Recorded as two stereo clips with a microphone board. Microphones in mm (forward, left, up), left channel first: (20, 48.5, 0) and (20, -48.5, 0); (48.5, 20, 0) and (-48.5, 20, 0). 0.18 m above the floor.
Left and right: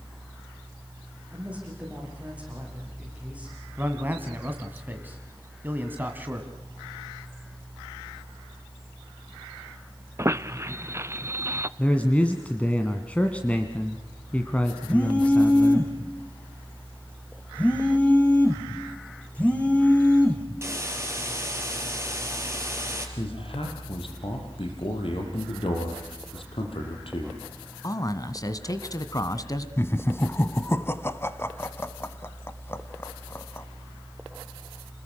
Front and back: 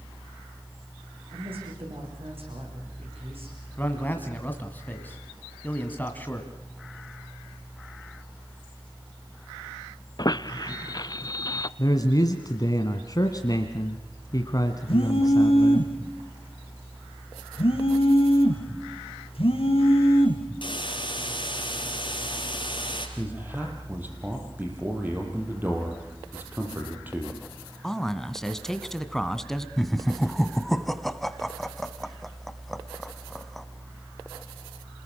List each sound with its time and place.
1.3 s a woman speaking: 165° right, 9.5 m
3.8 s a man speaking: 45° right, 1.8 m
10.2 s a squeak: 35° right, 0.6 m
11.8 s a man speaking: 20° left, 1.5 m
14.9 s a phone buzzing: 15° left, 4.5 m
20.6 s a hiss: 30° right, 3.5 m
23.2 s a man speaking: 110° left, 5.5 m
27.8 s a man speaking: 80° left, 1.4 m
29.8 s laughter: 85° left, 1.1 m